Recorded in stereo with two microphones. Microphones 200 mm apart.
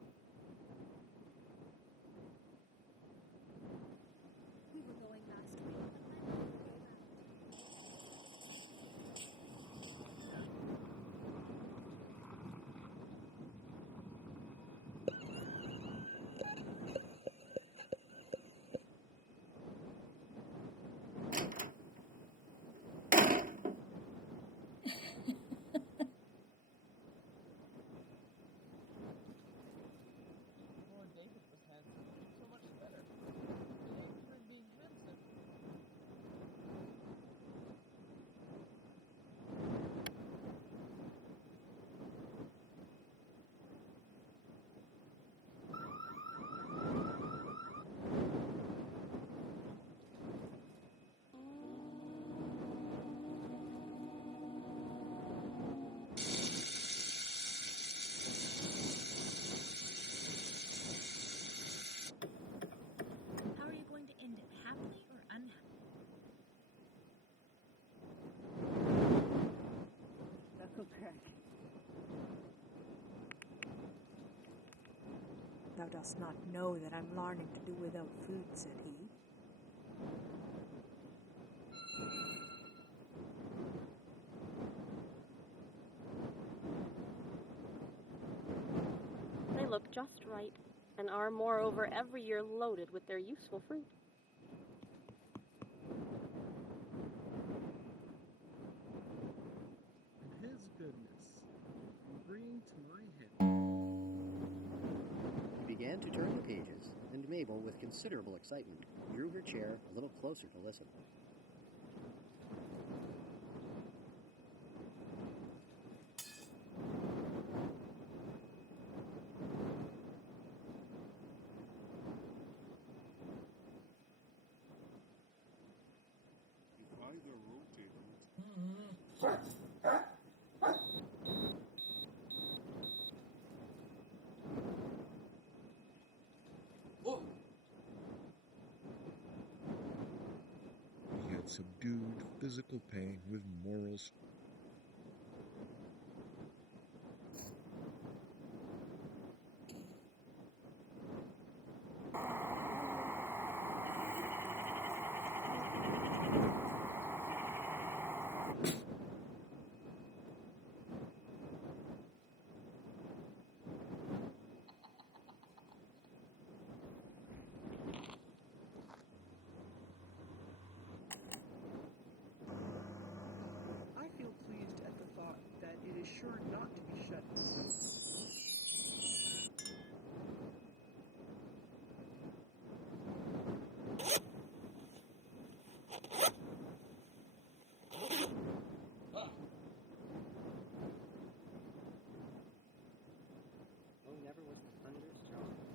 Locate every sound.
4.7 s a woman speaking: 40° left (ahead or behind); by 7.3 s 50° left (ahead or behind)
7.5 s a baby crying: 25° right (ahead or behind)
9.5 s snoring: 5° left (ahead or behind)
15.1 s a scream: 30° right (ahead or behind)
21.3 s a door slam: 40° right (ahead or behind)
24.8 s a giggle: 25° left (ahead or behind)
30.9 s a woman speaking: 25° right (ahead or behind)
40.1 s a clap: 75° left (ahead or behind)
45.7 s an alarm: 80° right
51.3 s singing: 25° left (ahead or behind)
56.2 s frying: 60° left (ahead or behind)
62.2 s keys jangling: 80° left
63.6 s a woman speaking: 80° right
70.5 s a crack: 10° left (ahead or behind)
75.8 s a woman speaking: 15° left (ahead or behind)
81.7 s a squeak: 65° right (ahead or behind)
89.6 s a woman speaking: 5° left (ahead or behind)
94.8 s knocking: 10° left (ahead or behind)
100.2 s a man speaking: 65° right (ahead or behind)
103.4 s a guitar: 45° right (ahead or behind)
105.6 s a man speaking: 40° right (ahead or behind)
116.2 s dishes clattering: centre (ahead or behind)
126.8 s a man speaking: 40° right (ahead or behind)
128.4 s a dog barking: 65° right (ahead or behind)
130.7 s an alarm: 10° right (ahead or behind)
137.0 s a shout: 25° right (ahead or behind)
141.2 s a man speaking: 60° right (ahead or behind)
147.3 s chopping: 45° right (ahead or behind)
149.7 s a door slam: 30° right (ahead or behind)
152.1 s a bird: 10° right (ahead or behind)
158.6 s a snare drum: 60° left (ahead or behind)
164.7 s laughter: 25° right (ahead or behind)
166.8 s footsteps: 10° right (ahead or behind); by 169.0 s centre (ahead or behind)
169.1 s a bird: 30° right (ahead or behind)
171.1 s a camera shutter: 10° left (ahead or behind)
172.5 s a microwave: 15° left (ahead or behind)
174.0 s a woman speaking: 50° right (ahead or behind)
177.4 s a chime: 10° right (ahead or behind)
179.6 s a clink: 70° right (ahead or behind)
184.0 s a zipper: 35° right (ahead or behind)
189.1 s a shout: 25° right (ahead or behind)
194.0 s a man speaking: 5° right (ahead or behind)